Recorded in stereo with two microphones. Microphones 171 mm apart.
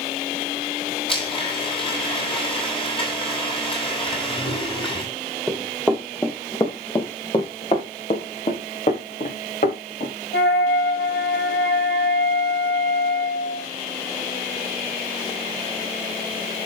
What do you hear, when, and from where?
1.1 s a blender: 30° left (ahead or behind), 7.5 m
4.0 s a drawer: 30° left (ahead or behind), 8.5 m
5.5 s running footsteps: centre (ahead or behind), 3 m; by 10.1 s 55° left (ahead or behind), 6 m
10.3 s a flute: 80° left, 6.5 m